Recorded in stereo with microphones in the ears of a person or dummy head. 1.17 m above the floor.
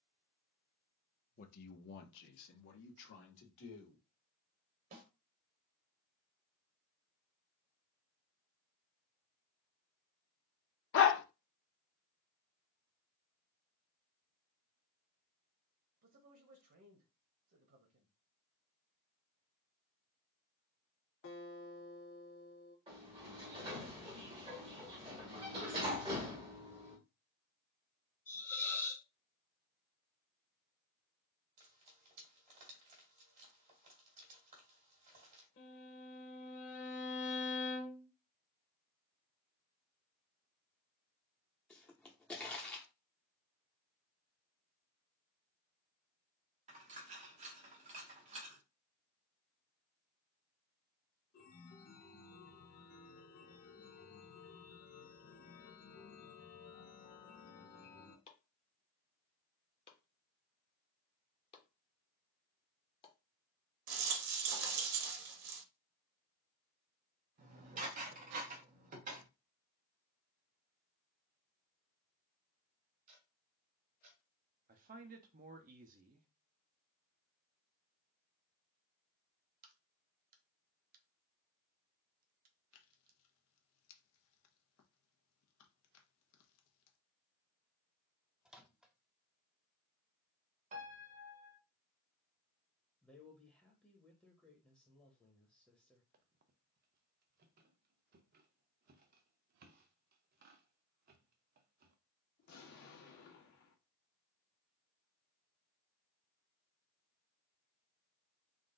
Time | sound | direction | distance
1.4 | a man speaking | 40° left (ahead or behind) | 0.5 m
4.9 | a snare drum | 45° right (ahead or behind) | 1.8 m
10.9 | a dog barking | 60° left (ahead or behind) | 1.0 m
16.0 | a man speaking | 60° right (ahead or behind) | 1.1 m
21.2 | a guitar | 60° left (ahead or behind) | 1.2 m
22.9 | a sliding door | 30° right (ahead or behind) | 1.5 m
28.3 | a hiss | 10° left (ahead or behind) | 0.8 m
31.6 | frying | 40° right (ahead or behind) | 1.9 m
35.6 | a violin | 40° left (ahead or behind) | 1.3 m
41.7 | a pop | 5° left (ahead or behind) | 1.0 m
46.7 | a dropped coin | 40° right (ahead or behind) | 0.9 m
51.3 | a chime | 50° left (ahead or behind) | 1.0 m
58.3 | chopping | 30° left (ahead or behind) | 1.0 m
63.9 | a rattle | 70° right (ahead or behind) | 1.3 m
67.4 | dishes clattering | 45° right (ahead or behind) | 0.8 m
73.1 | ticking | 40° right (ahead or behind) | 2 m
74.7 | a man speaking | 40° right (ahead or behind) | 0.6 m
79.6 | a crack | 35° right (ahead or behind) | 0.7 m
82.7 | tearing paper | 75° left (ahead or behind) | 1.1 m
88.5 | a microwave | centre (ahead or behind) | 0.6 m
90.7 | a piano | 35° right (ahead or behind) | 0.9 m
93.0 | a man speaking | 5° left (ahead or behind) | 1.1 m
96.1 | a squeak | 50° right (ahead or behind) | 0.6 m
102.4 | an explosion | 60° left (ahead or behind) | 1.2 m